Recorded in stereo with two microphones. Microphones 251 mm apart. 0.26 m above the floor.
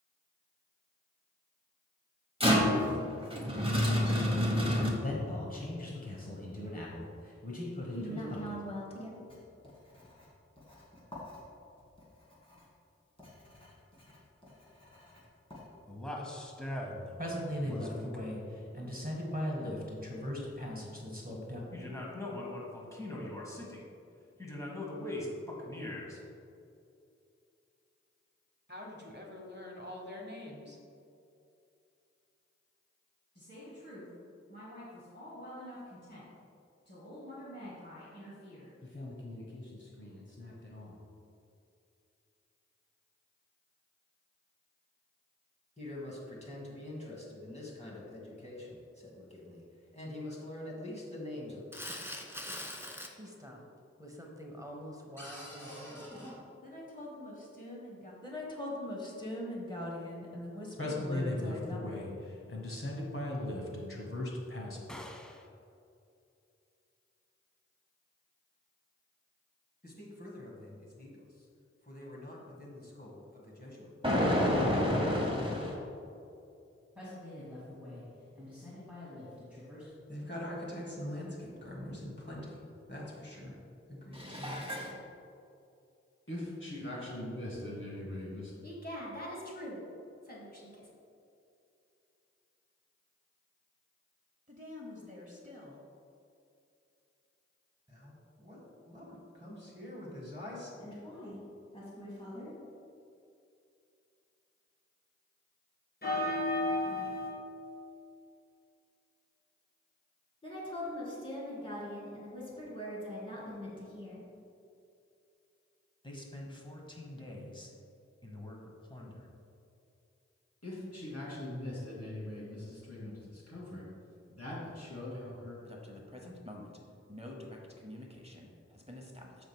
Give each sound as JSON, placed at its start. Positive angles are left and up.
{"t": 2.4, "sound": "a rattle", "side_deg": -20, "distance_m": 1.2}
{"t": 5.0, "sound": "a man speaking", "side_deg": 30, "distance_m": 1.1}
{"t": 7.9, "sound": "a woman speaking", "side_deg": 25, "distance_m": 1.2}
{"t": 9.3, "sound": "writing", "side_deg": 20, "distance_m": 2.0}
{"t": 15.9, "sound": "a man speaking", "side_deg": 5, "distance_m": 1.3}
{"t": 17.2, "sound": "a man speaking", "side_deg": -35, "distance_m": 1.7}
{"t": 21.7, "sound": "a man speaking", "side_deg": 10, "distance_m": 1.7}
{"t": 28.7, "sound": "a woman speaking", "side_deg": -40, "distance_m": 1.2}
{"t": 33.4, "sound": "a woman speaking", "side_deg": 40, "distance_m": 2.0}
{"t": 38.8, "sound": "a man speaking", "side_deg": 45, "distance_m": 1.3}
{"t": 45.8, "sound": "a man speaking", "side_deg": 25, "distance_m": 2.0}
{"t": 51.7, "sound": "crumpling", "side_deg": -10, "distance_m": 0.8}
{"t": 53.2, "sound": "a woman speaking", "side_deg": -15, "distance_m": 0.9}
{"t": 55.2, "sound": "a cupboard door", "side_deg": 10, "distance_m": 3.0}
{"t": 56.6, "sound": "a woman speaking", "side_deg": 30, "distance_m": 1.2}
{"t": 58.2, "sound": "a woman speaking", "side_deg": 20, "distance_m": 1.3}
{"t": 60.8, "sound": "a man speaking", "side_deg": 50, "distance_m": 1.4}
{"t": 64.9, "sound": "a gunshot", "side_deg": 0, "distance_m": 0.6}
{"t": 69.8, "sound": "a man speaking", "side_deg": 35, "distance_m": 1.8}
{"t": 74.0, "sound": "an explosion", "side_deg": -20, "distance_m": 1.2}
{"t": 77.0, "sound": "a man speaking", "side_deg": -5, "distance_m": 2.0}
{"t": 80.1, "sound": "a woman speaking", "side_deg": 40, "distance_m": 2.0}
{"t": 84.1, "sound": "dishes clattering", "side_deg": -20, "distance_m": 1.0}
{"t": 86.3, "sound": "a man speaking", "side_deg": 50, "distance_m": 2.5}
{"t": 88.6, "sound": "a woman speaking", "side_deg": 35, "distance_m": 2.0}
{"t": 94.5, "sound": "a woman speaking", "side_deg": -30, "distance_m": 1.1}
{"t": 97.9, "sound": "a man speaking", "side_deg": -20, "distance_m": 1.8}
{"t": 100.8, "sound": "a woman speaking", "side_deg": 20, "distance_m": 2.0}
{"t": 106.0, "sound": "a bell", "side_deg": 35, "distance_m": 2.5}
{"t": 110.4, "sound": "a woman speaking", "side_deg": 20, "distance_m": 2.5}
{"t": 116.0, "sound": "a man speaking", "side_deg": 20, "distance_m": 1.3}
{"t": 120.6, "sound": "a man speaking", "side_deg": 65, "distance_m": 3.0}
{"t": 125.7, "sound": "a man speaking", "side_deg": -25, "distance_m": 1.0}